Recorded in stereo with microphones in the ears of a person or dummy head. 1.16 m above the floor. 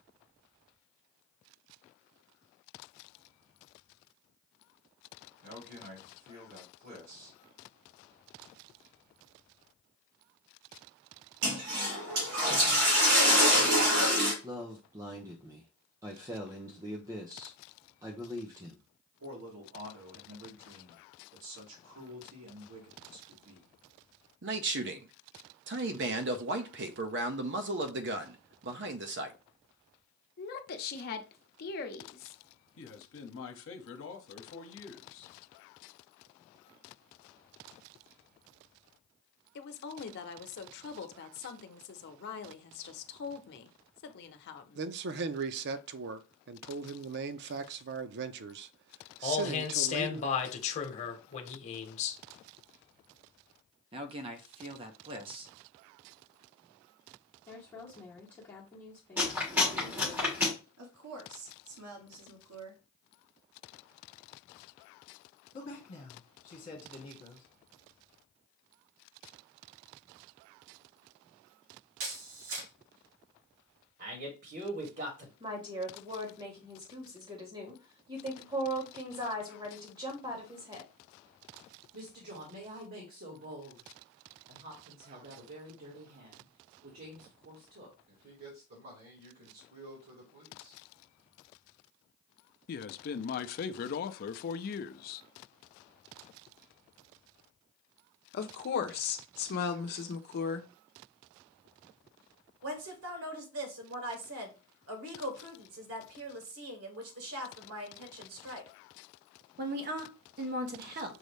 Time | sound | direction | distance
5.4 | a man speaking | 60° right (ahead or behind) | 3 m
11.4 | a toilet flushing | 65° right (ahead or behind) | 2 m
14.4 | a man speaking | 20° right (ahead or behind) | 0.6 m
19.2 | a man speaking | 80° right | 2 m
24.4 | a man speaking | 60° right (ahead or behind) | 0.6 m
30.4 | a woman speaking | 50° left (ahead or behind) | 0.8 m
32.8 | a man speaking | 60° left (ahead or behind) | 1.0 m
39.5 | a woman speaking | 60° left (ahead or behind) | 0.9 m
44.8 | a man speaking | 55° right (ahead or behind) | 0.6 m
49.2 | a man speaking | 35° left (ahead or behind) | 1.0 m
53.9 | a man speaking | 25° right (ahead or behind) | 0.6 m
57.5 | a woman speaking | 15° left (ahead or behind) | 1.3 m
59.2 | chewing | 10° right (ahead or behind) | 1.3 m
60.8 | a woman speaking | 85° right | 1.4 m
65.5 | a man speaking | 30° left (ahead or behind) | 1.7 m
72.0 | a camera shutter | 70° right (ahead or behind) | 1.5 m
74.0 | a man speaking | 55° right (ahead or behind) | 2.5 m
75.4 | a woman speaking | 25° right (ahead or behind) | 1.6 m
81.9 | a woman speaking | 50° right (ahead or behind) | 2.0 m
88.1 | a man speaking | 50° right (ahead or behind) | 2 m
92.7 | a man speaking | 45° left (ahead or behind) | 0.5 m
98.3 | a woman speaking | 50° left (ahead or behind) | 0.8 m
102.6 | a woman speaking | 75° right (ahead or behind) | 1.9 m
109.6 | a woman speaking | 55° right (ahead or behind) | 0.8 m